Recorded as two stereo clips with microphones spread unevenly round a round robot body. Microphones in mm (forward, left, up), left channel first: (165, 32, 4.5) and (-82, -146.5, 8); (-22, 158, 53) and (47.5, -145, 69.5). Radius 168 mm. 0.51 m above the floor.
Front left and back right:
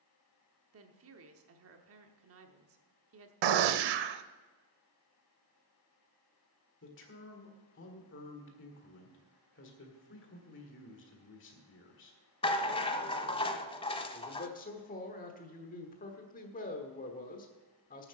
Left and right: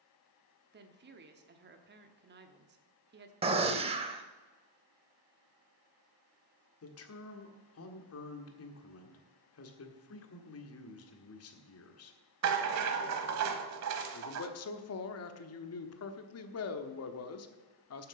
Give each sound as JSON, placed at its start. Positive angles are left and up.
{"t": 0.7, "sound": "a woman speaking", "azimuth_deg": -125, "distance_m": 1.0}
{"t": 3.4, "sound": "a gunshot", "azimuth_deg": -150, "distance_m": 0.6}
{"t": 6.8, "sound": "a man speaking", "azimuth_deg": 80, "distance_m": 1.6}
{"t": 12.4, "sound": "a rattle", "azimuth_deg": -40, "distance_m": 1.0}
{"t": 14.1, "sound": "a man speaking", "azimuth_deg": 95, "distance_m": 1.1}